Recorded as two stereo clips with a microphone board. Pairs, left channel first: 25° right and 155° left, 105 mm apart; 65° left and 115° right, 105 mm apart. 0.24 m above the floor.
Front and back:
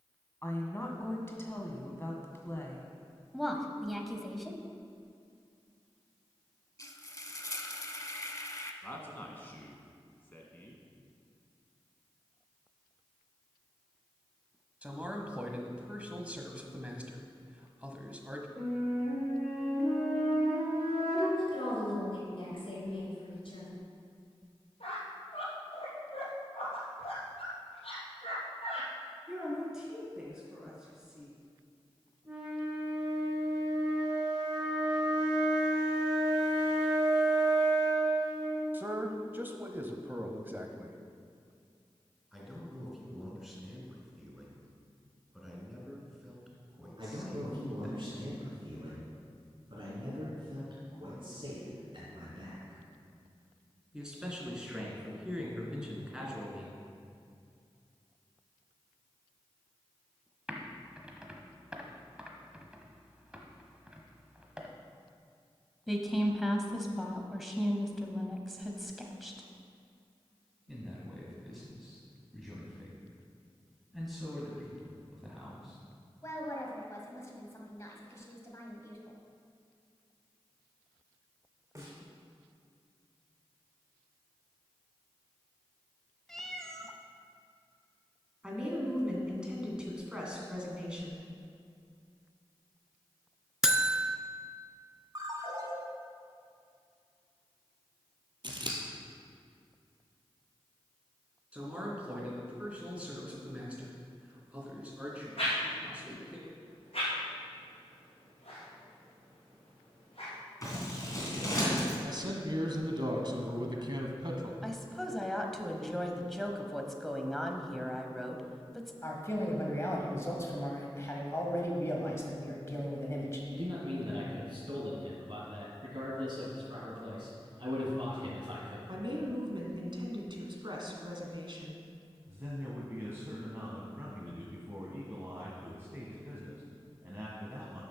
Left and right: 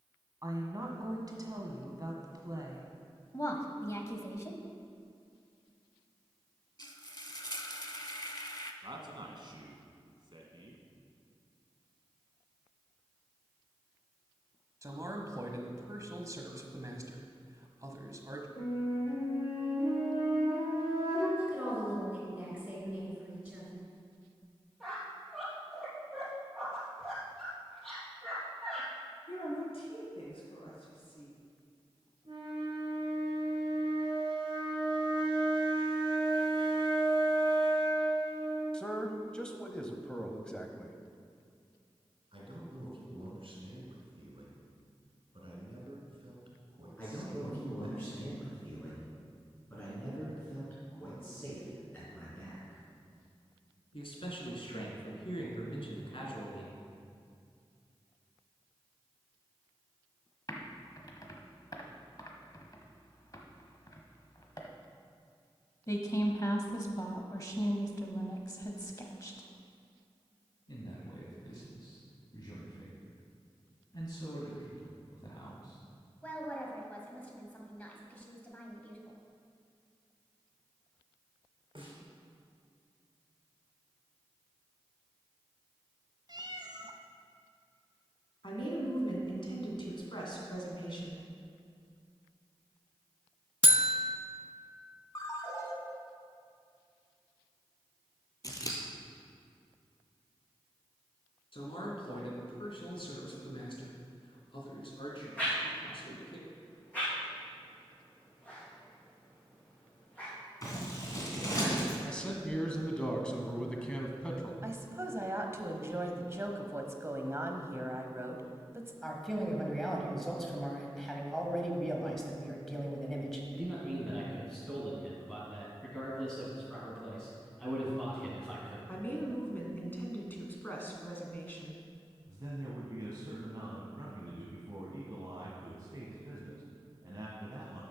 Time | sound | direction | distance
0.4 | a woman speaking | 80° right | 1.7 m
3.3 | a woman speaking | 70° left | 1.0 m
6.8 | frying | 30° left | 0.8 m
8.8 | a man speaking | 90° right | 1.8 m
14.8 | a man speaking | 135° right | 1.2 m
18.6 | a flute | 65° left | 4.5 m
21.4 | a woman speaking | 35° right | 3.5 m
24.8 | a squeak | 20° right | 3 m
29.3 | a woman speaking | 75° left | 3.5 m
32.2 | a flute | 125° right | 3 m
38.7 | a man speaking | 135° left | 0.9 m
42.3 | a man speaking | 115° right | 3 m
47.0 | a man speaking | 140° left | 3.5 m
53.9 | a man speaking | 75° left | 2.5 m
60.5 | typing on a keyboard | 85° left | 1.2 m
65.9 | a woman speaking | 70° left | 1.0 m
70.7 | a man speaking | 70° left | 1.7 m
76.2 | a woman speaking | 5° left | 1.5 m
81.8 | a snare drum | 145° right | 4 m
86.3 | a cat meowing | 105° right | 0.9 m
88.4 | a woman speaking | 80° left | 2.5 m
93.6 | a buzzer | 120° right | 0.7 m
95.2 | a ringtone | 115° left | 1.7 m
98.4 | scissors | 120° left | 1.6 m
101.5 | a man speaking | 85° left | 3 m
105.4 | a whoosh | 5° right | 4.5 m
110.6 | scissors | 25° left | 2.5 m
112.0 | a man speaking | 145° left | 1.4 m
114.6 | a woman speaking | 110° right | 1.0 m
119.0 | a man speaking | 15° right | 1.7 m
123.5 | a man speaking | 150° left | 2.5 m
128.9 | a woman speaking | 135° left | 1.8 m
132.3 | a man speaking | 145° right | 1.5 m